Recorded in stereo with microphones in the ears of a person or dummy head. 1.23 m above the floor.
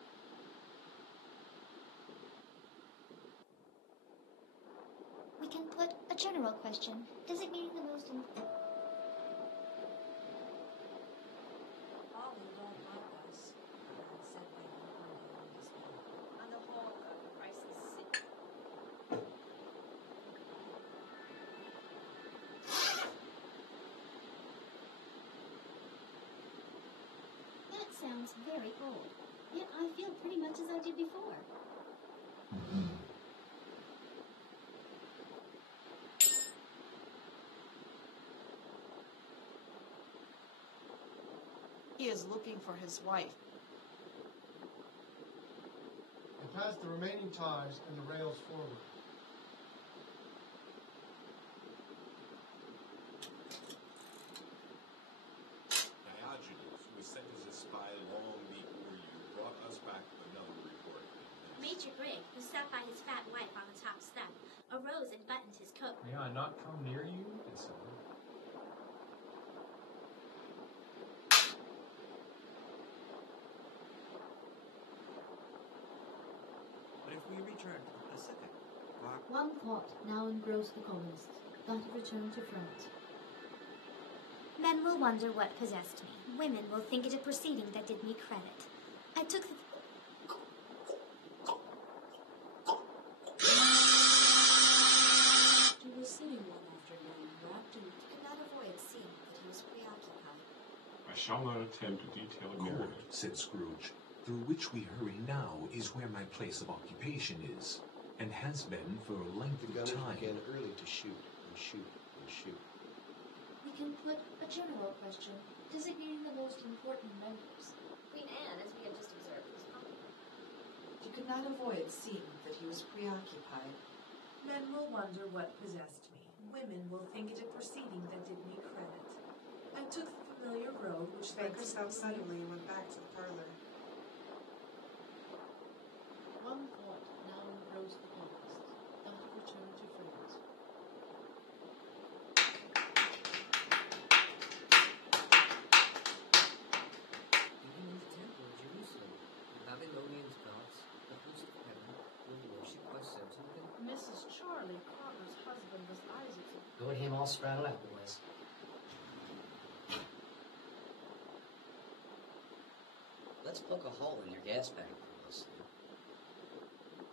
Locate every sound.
5.4 s a woman speaking: 80° left, 0.7 m; by 8.3 s 15° right (ahead or behind), 1.0 m
8.4 s a guitar: 50° left (ahead or behind), 1.0 m
12.1 s a woman speaking: 15° left (ahead or behind), 1.5 m
16.4 s a woman speaking: 60° left (ahead or behind), 1.0 m
18.1 s tapping: 50° left (ahead or behind), 1.0 m
22.6 s a zipper: 60° left (ahead or behind), 1.3 m
27.7 s a woman speaking: 35° left (ahead or behind), 1.0 m
32.5 s breathing: 75° right (ahead or behind), 0.9 m
36.2 s a bell: 70° left (ahead or behind), 1.0 m
42.0 s a woman speaking: 75° left (ahead or behind), 0.6 m
46.4 s a man speaking: 15° left (ahead or behind), 1.6 m
53.2 s a camera shutter: 65° right (ahead or behind), 1.0 m
56.0 s a man speaking: 60° right (ahead or behind), 0.7 m
61.6 s a woman speaking: 60° right (ahead or behind), 0.7 m
66.0 s a man speaking: 10° left (ahead or behind), 1.6 m
71.3 s a clap: 55° left (ahead or behind), 0.6 m
77.0 s a man speaking: 45° left (ahead or behind), 0.5 m
79.3 s a woman speaking: 60° right (ahead or behind), 1.6 m
84.6 s a woman speaking: 75° left (ahead or behind), 0.5 m
89.7 s ticking: 35° right (ahead or behind), 1.2 m
93.4 s a drill: 55° right (ahead or behind), 0.6 m
95.8 s a woman speaking: 30° right (ahead or behind), 0.8 m
98.0 s a woman speaking: 85° right, 0.8 m
101.1 s a man speaking: 10° left (ahead or behind), 1.7 m
102.6 s a man speaking: centre (ahead or behind), 0.6 m
109.5 s a man speaking: 40° left (ahead or behind), 0.7 m
113.6 s a woman speaking: 50° right (ahead or behind), 0.9 m
118.1 s a woman speaking: centre (ahead or behind), 1.5 m
121.0 s a woman speaking: 20° left (ahead or behind), 1.1 m
124.4 s a woman speaking: 70° right (ahead or behind), 1.3 m
131.3 s a woman speaking: 80° left, 1.2 m
136.4 s a woman speaking: 15° right (ahead or behind), 1.0 m
142.4 s a clap: 60° left (ahead or behind), 0.8 m
147.6 s a man speaking: 55° right (ahead or behind), 0.7 m
153.8 s a woman speaking: 25° left (ahead or behind), 0.6 m
156.8 s a man speaking: centre (ahead or behind), 1.4 m
158.9 s a drawer: 35° right (ahead or behind), 1.6 m
163.4 s a man speaking: 60° right (ahead or behind), 0.8 m